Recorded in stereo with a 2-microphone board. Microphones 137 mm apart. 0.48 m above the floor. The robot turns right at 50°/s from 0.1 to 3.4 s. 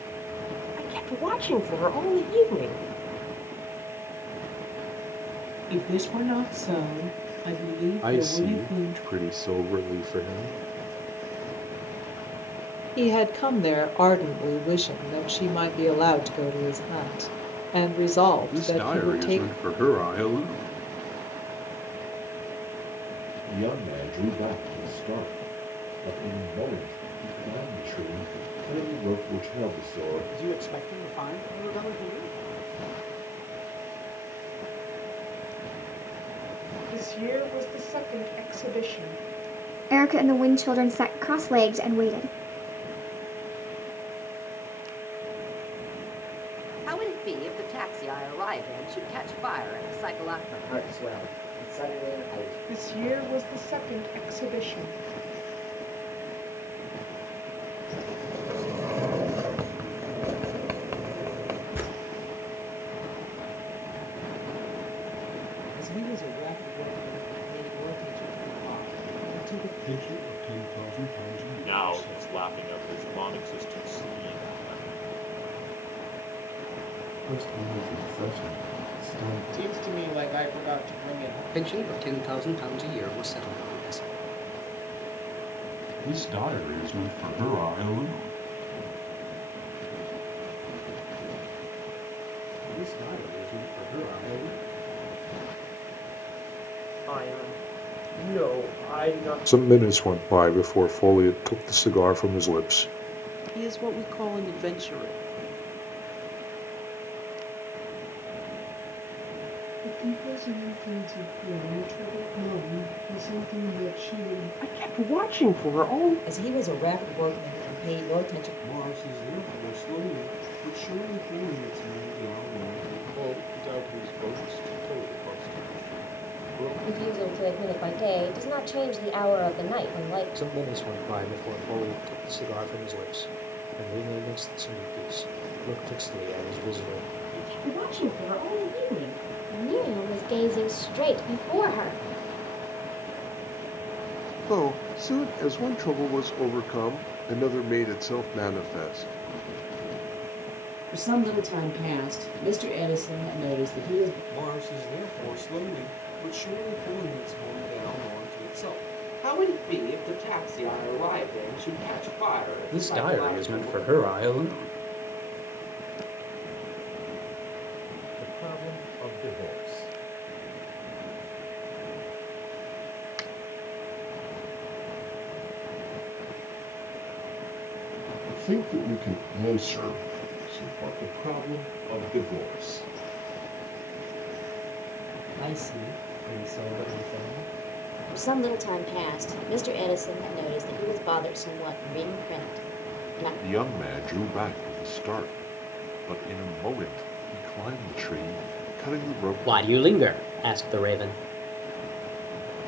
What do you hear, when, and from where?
0.8 s a woman speaking: 20° right, 1.2 m; by 2.8 s 85° left, 1.2 m
5.7 s a woman speaking: 55° right (ahead or behind), 2.5 m
8.0 s a man speaking: 30° right (ahead or behind), 0.8 m
13.0 s a woman speaking: 50° left (ahead or behind), 1.2 m
18.5 s a man speaking: 10° left (ahead or behind), 0.8 m
23.5 s a man speaking: 80° right, 5 m
30.3 s a man speaking: 40° left (ahead or behind), 1.2 m
36.9 s a woman speaking: 65° right (ahead or behind), 3 m
39.9 s a woman speaking: 20° right (ahead or behind), 0.8 m
46.9 s a woman speaking: 5° left (ahead or behind), 1.1 m
50.5 s a man speaking: 25° left (ahead or behind), 1.8 m
52.7 s a woman speaking: 65° right (ahead or behind), 2 m
57.9 s a sliding door: 20° right (ahead or behind), 0.6 m
61.8 s tearing paper: 15° right (ahead or behind), 2.5 m
65.8 s a woman speaking: 75° left (ahead or behind), 4.5 m
69.8 s a man speaking: 65° left (ahead or behind), 4.5 m
71.7 s a man speaking: 50° left (ahead or behind), 1.5 m
77.3 s a man speaking: 55° right (ahead or behind), 3 m
79.5 s a woman speaking: 70° right (ahead or behind), 3 m
81.5 s a man speaking: centre (ahead or behind), 1.4 m
86.0 s a man speaking: 40° right (ahead or behind), 2.5 m
92.7 s a man speaking: 60° right (ahead or behind), 4 m
97.1 s a man speaking: 10° left (ahead or behind), 1.8 m
99.5 s a man speaking: 25° left (ahead or behind), 0.8 m
103.5 s a woman speaking: centre (ahead or behind), 0.8 m
109.8 s a woman speaking: 70° right (ahead or behind), 4.5 m
114.6 s a woman speaking: 15° left (ahead or behind), 0.9 m
116.3 s a woman speaking: 55° left (ahead or behind), 2.5 m
118.6 s a man speaking: 60° left (ahead or behind), 4 m
123.2 s a man speaking: 45° right (ahead or behind), 1.6 m
126.8 s a woman speaking: 35° left (ahead or behind), 2.5 m
130.3 s a man speaking: 35° right (ahead or behind), 1.2 m
137.3 s a woman speaking: 60° right (ahead or behind), 4.5 m
139.5 s a woman speaking: 40° left (ahead or behind), 2 m
144.5 s a man speaking: 25° left (ahead or behind), 0.7 m
150.9 s a woman speaking: 70° right (ahead or behind), 4 m
154.3 s a man speaking: 60° left (ahead or behind), 2 m
159.2 s a woman speaking: 70° left (ahead or behind), 4.5 m
162.7 s a man speaking: 35° right (ahead or behind), 1.5 m
168.2 s a man speaking: 45° left (ahead or behind), 2.0 m
173.2 s a finger snap: 25° right (ahead or behind), 1.2 m
178.3 s a man speaking: 50° right (ahead or behind), 2.5 m
181.0 s a man speaking: 80° right, 4.5 m
185.4 s a man speaking: 55° right (ahead or behind), 3 m
188.1 s a woman speaking: 50° left (ahead or behind), 1.7 m
193.4 s a man speaking: 5° left (ahead or behind), 0.8 m
199.4 s a man speaking: 30° right (ahead or behind), 1.1 m